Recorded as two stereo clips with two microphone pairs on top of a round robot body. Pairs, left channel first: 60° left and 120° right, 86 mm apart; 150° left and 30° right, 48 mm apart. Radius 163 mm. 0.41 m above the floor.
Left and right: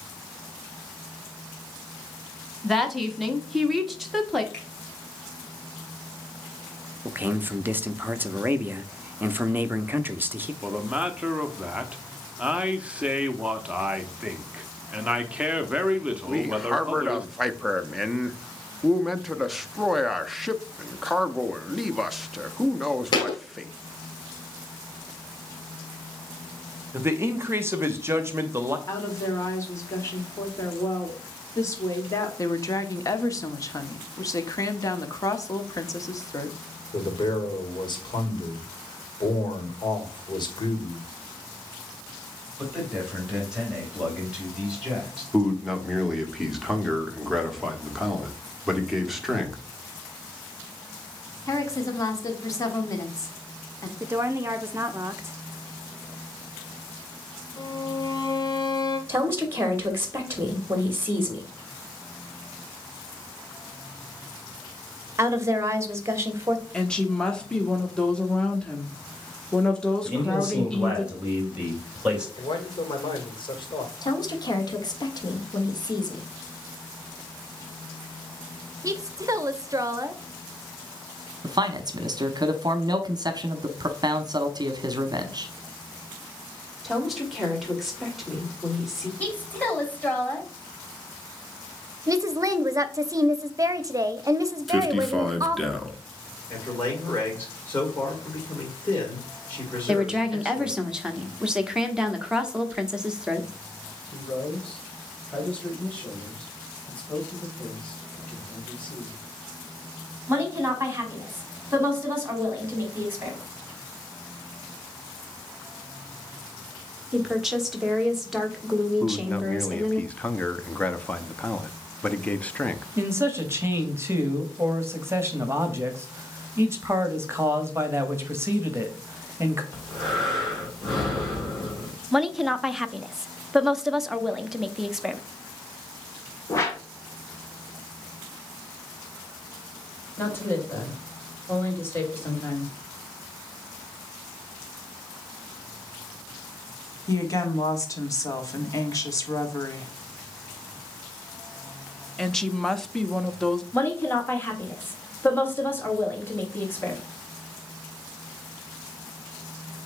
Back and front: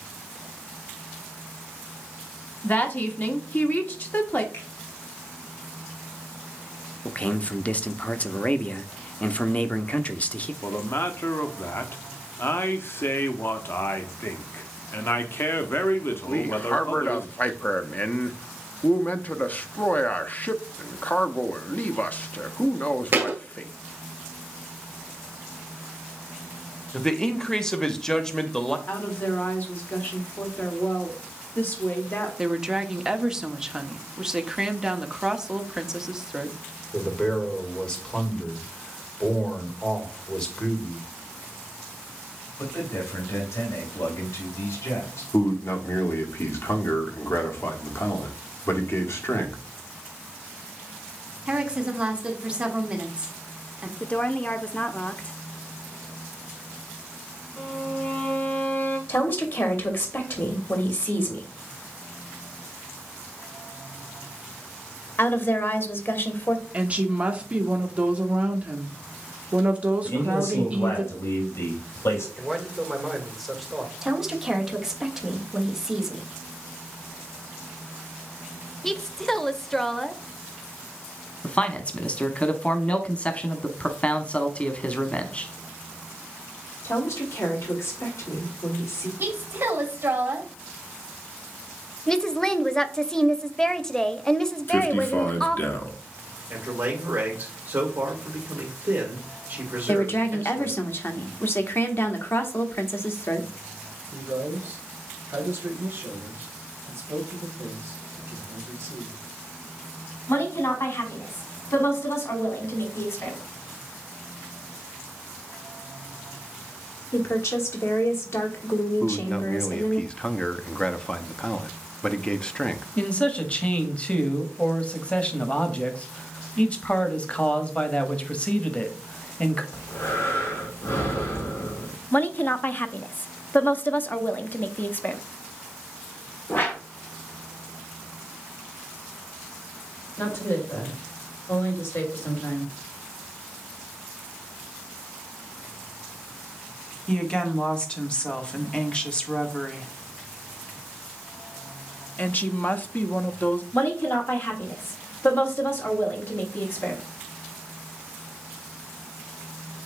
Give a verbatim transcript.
That evening, he reached the place. Who came from distant parts of Arabia and from neighboring countries to hear. For the matter of that, I say what I think, and I care very little we whether We harbored others... a viper, men, who meant to destroy our ship and cargo and leave us to who knows what fate. To the increase of his judgment, the light out of their eyes was gushing forth their woe. This way, that they were dragging ever so much honey, which they crammed down the cross little princess's throat. For the bearer was plundered, borne off was booty. Put the different antennae plug into these jets. Food not merely appeased hunger and gratified the palate, but it gave strength. Paroxysm lasted for several minutes. And the door in the yard was not locked. Tell Mister Karen to expect me when he sees me. Out of their eyes was gushing forth. And she must be one of those around him. One of those crowding glad to leave the place. And why do you fill my mind with such thoughts? Tell Mister Karen to expect me when he sees me. Keep still, Estrella. The finance minister could have formed no conception of the profound subtlety of his revenge. Tell Mister Karen to expect me when he sees me. Keep still, Estrella. Missus Lynde was up to see Missus Barry today, and Missus Barry was in fifty-five down. After laying her eggs, so far from becoming thin, she preserved. They were dragging ever so much honey, which they crammed down the cross little princess's throat. He rose, had his weight in his shoulders, and spoke to the prince like a hundred seas. Money cannot buy happiness, but most of us are willing to make the experiment. He purchased various dark, gloomy Food chambers. Food not merely appeased hunger and gratified the palate, but it gave strength. In such a chain, too, or a succession of objects, each part is caused by that which preceded it. And money cannot buy happiness, but most of us are willing to make the experiment. Not today, then. Only to stay for some time. He again lost himself in anxious reverie. And she must be one of those... Money cannot buy happiness, but most of us are willing to make the experiment.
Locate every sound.
2.6 s a woman speaking: 145° left, 1.4 m
4.5 s a finger snap: 140° left, 3.5 m
7.0 s a man speaking: 165° right, 0.8 m
10.6 s a man speaking: 165° left, 0.9 m
16.3 s a man speaking: 140° left, 0.8 m
23.1 s a thud: 20° left, 1.1 m
26.9 s a man speaking: 120° right, 1.0 m
28.9 s a woman speaking: 105° left, 2.0 m
32.4 s a woman speaking: 35° left, 1.1 m
36.9 s a man speaking: 80° left, 1.8 m
42.6 s a man speaking: 160° left, 3 m
45.3 s a man speaking: 150° left, 1.5 m
51.5 s a woman speaking: 25° left, 1.5 m
54.0 s a woman speaking: 155° right, 0.8 m
57.6 s a violin: 95° left, 1.0 m
59.1 s a woman speaking: 175° left, 1.4 m
65.2 s a woman speaking: 175° right, 1.2 m
66.7 s a woman speaking: 10° right, 1.1 m
70.0 s a man speaking: 160° left, 3 m
72.4 s a man speaking: 60° left, 1.9 m
74.0 s a woman speaking: 45° left, 1.7 m
78.8 s a woman speaking: 110° right, 0.8 m
81.4 s a man speaking: 140° right, 1.0 m
86.8 s a woman speaking: 145° left, 2 m
89.2 s a woman speaking: 10° right, 3 m
92.1 s a woman speaking: 120° right, 0.9 m
94.7 s a man speaking: 140° left, 1.4 m
96.5 s a man speaking: straight ahead, 2.5 m
99.9 s a woman speaking: 155° left, 1.3 m
104.1 s a man speaking: 15° right, 2.5 m
110.3 s a woman speaking: 175° left, 2.5 m
117.1 s a woman speaking: 150° left, 1.6 m
119.0 s a man speaking: 80° left, 0.8 m
123.0 s a man speaking: 150° right, 1.3 m
129.7 s breathing: 145° left, 2.5 m
132.1 s a woman speaking: 145° left, 0.8 m
136.5 s a whoosh: 110° left, 1.4 m
140.2 s a woman speaking: 120° left, 2.5 m
147.1 s a woman speaking: 80° left, 1.5 m
152.2 s a woman speaking: 125° left, 0.8 m
153.7 s a woman speaking: 115° left, 2.0 m